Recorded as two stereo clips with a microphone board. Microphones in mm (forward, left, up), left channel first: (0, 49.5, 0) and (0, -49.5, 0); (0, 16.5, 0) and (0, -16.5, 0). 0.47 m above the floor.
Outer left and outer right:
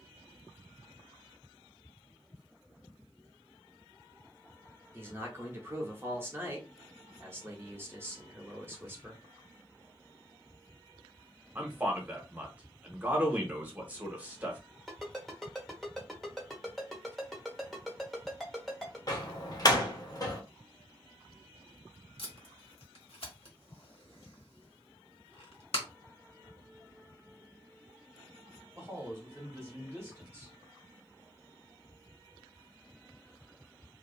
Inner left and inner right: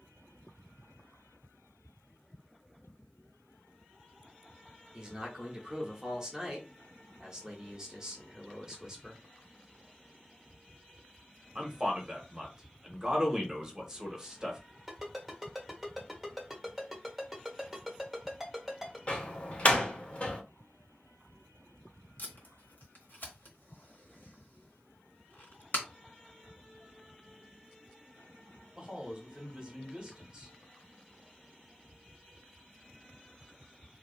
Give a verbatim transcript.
He's not going to prove a false knight, asked Lady Eustace in her lowest whisper. I'm fond of that mutt, and God only knows what sort of stuff. The hall is within visiting distance.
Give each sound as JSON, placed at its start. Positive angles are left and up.
{"t": 4.9, "sound": "a man speaking", "side_deg": -25, "distance_m": 0.9}
{"t": 11.6, "sound": "a man speaking", "side_deg": -15, "distance_m": 0.9}
{"t": 14.9, "sound": "a ringtone", "side_deg": 0, "distance_m": 1.0}
{"t": 19.1, "sound": "a door slam", "side_deg": 40, "distance_m": 0.7}
{"t": 22.2, "sound": "tape being pulled", "side_deg": 70, "distance_m": 1.1}
{"t": 28.8, "sound": "a man speaking", "side_deg": -25, "distance_m": 1.4}